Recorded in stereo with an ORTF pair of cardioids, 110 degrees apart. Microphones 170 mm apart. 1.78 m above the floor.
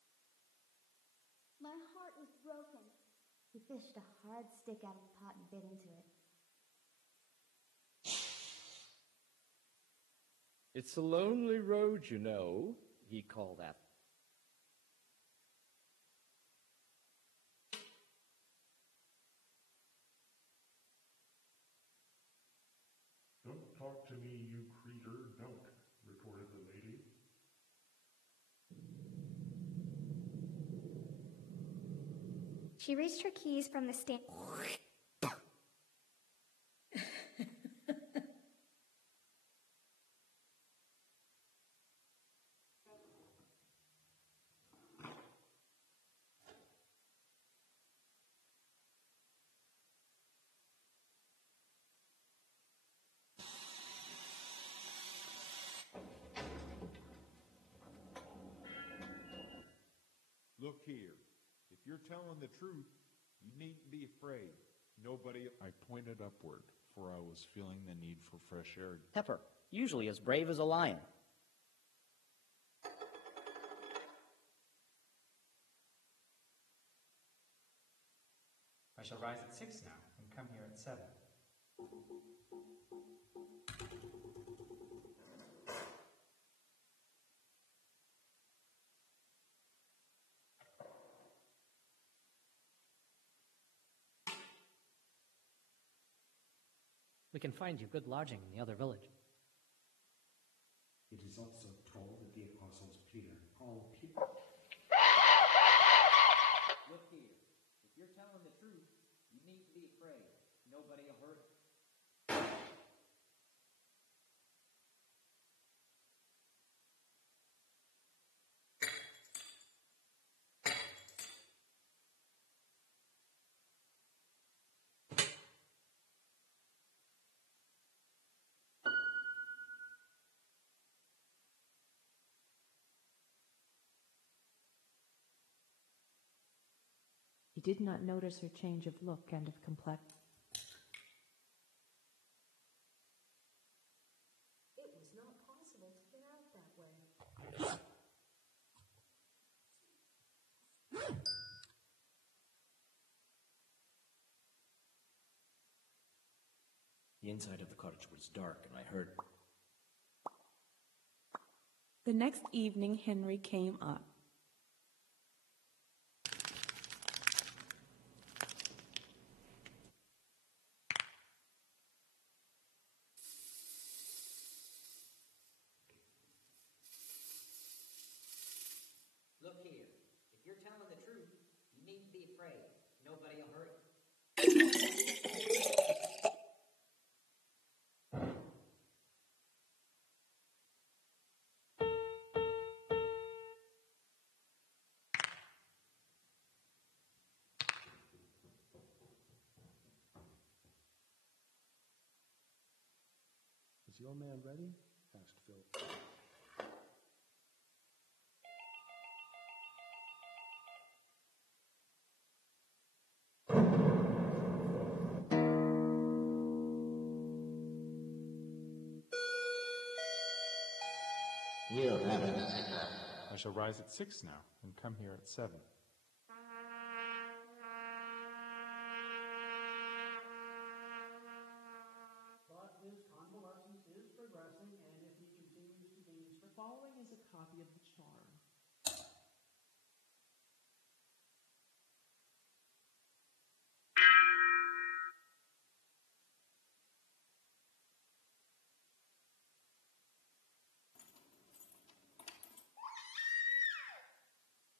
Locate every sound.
1.6 s a woman speaking: 25° left, 4 m
3.5 s a woman speaking: 15° right, 3.5 m
8.0 s breaking glass: 40° right, 6.5 m
10.8 s a man speaking: 50° right, 0.9 m
17.7 s a snare drum: 50° left, 3 m
23.4 s a man speaking: 5° left, 9 m
28.7 s breathing: 60° right, 1.7 m
32.8 s a woman speaking: 65° left, 1.2 m
34.3 s throat clearing: 5° left, 0.7 m
36.9 s a giggle: 65° left, 1.6 m
42.9 s a drawer: 15° left, 6 m
46.4 s a microwave: 65° right, 4 m
53.4 s sawing: 35° right, 2 m
55.9 s a sliding door: straight ahead, 3 m
58.6 s a bell: 25° left, 6 m
60.6 s a man speaking: 60° left, 1.1 m
65.6 s a man speaking: 40° left, 1.2 m
69.2 s a man speaking: 35° left, 0.7 m
72.8 s dishes clattering: 45° right, 4.5 m
79.0 s a man speaking: straight ahead, 10 m
81.8 s typing on a keyboard: 40° left, 6 m
85.2 s a drawer: 20° left, 4 m
90.6 s a gunshot: 50° left, 8 m
94.3 s a snare drum: 20° left, 6 m
97.3 s a man speaking: 65° right, 0.9 m
101.1 s a man speaking: 40° left, 5 m
104.2 s a scream: 50° left, 1.8 m
106.9 s a man speaking: 60° left, 3 m
112.3 s a gunshot: 5° left, 7.5 m
118.8 s breaking glass: 60° left, 8.5 m
125.1 s dripping: 45° right, 1.3 m
128.8 s a piano: 30° right, 3.5 m
137.6 s a woman speaking: 55° left, 0.8 m
140.1 s a crack: 10° left, 6 m
144.8 s a woman speaking: 25° right, 6.5 m
147.2 s a zipper: 30° right, 1.0 m
151.2 s a bell: straight ahead, 0.6 m
157.2 s a man speaking: 40° left, 1.9 m
159.2 s a pop: 20° right, 0.8 m
162.1 s a woman speaking: 40° right, 0.9 m
166.2 s crumpling: 50° right, 1.1 m
170.9 s a pop: 40° left, 1.0 m
173.2 s a rattle: 60° right, 8 m
179.4 s a man speaking: 60° left, 7 m
184.4 s a splash: straight ahead, 0.8 m
188.1 s a thud: 10° right, 5.5 m
191.8 s a piano: 30° left, 1.1 m
195.1 s a pop: 60° left, 1.6 m
197.8 s footsteps: 20° left, 8.5 m
203.9 s a man speaking: 30° right, 1.4 m
205.7 s dishes clattering: straight ahead, 5.5 m
208.4 s a ringtone: 45° right, 6 m
213.5 s a door slam: 10° right, 5 m
215.3 s a guitar: 25° left, 1.2 m
219.1 s a doorbell: 5° left, 2.5 m
223.3 s a man speaking: 30° left, 1.4 m
226.3 s a trumpet: 65° right, 3 m
232.5 s a man speaking: 5° right, 8 m
236.6 s a woman speaking: 45° left, 2 m
238.9 s typing on a keyboard: 40° left, 3 m
244.0 s a bell: 60° left, 0.7 m
250.9 s keys jangling: 40° left, 3 m
252.8 s a baby crying: 45° left, 4 m